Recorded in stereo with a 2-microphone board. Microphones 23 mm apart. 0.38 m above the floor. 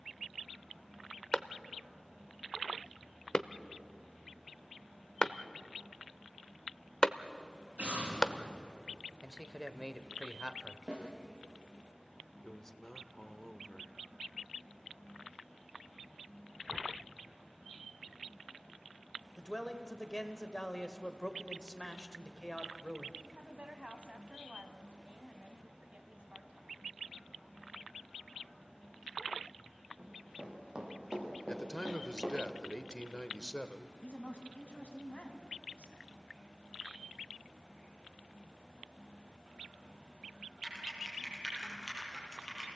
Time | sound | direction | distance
1.3 | a clap | 35° left (ahead or behind) | 0.8 m
7.8 | an explosion | 70° right (ahead or behind) | 4.5 m
9.2 | a man speaking | 20° left (ahead or behind) | 1.2 m
10.9 | a snare drum | 50° right (ahead or behind) | 9 m
12.4 | a man speaking | 20° left (ahead or behind) | 1.1 m
16.6 | a whoosh | 50° right (ahead or behind) | 1.2 m
19.4 | a man speaking | 35° left (ahead or behind) | 1.6 m
23.2 | a woman speaking | 60° right (ahead or behind) | 2.5 m
30.0 | running footsteps | 45° right (ahead or behind) | 8 m
31.5 | a man speaking | 40° left (ahead or behind) | 1.0 m
34.0 | a man speaking | 65° left (ahead or behind) | 3.5 m
40.6 | typing on a keyboard | 20° left (ahead or behind) | 6.5 m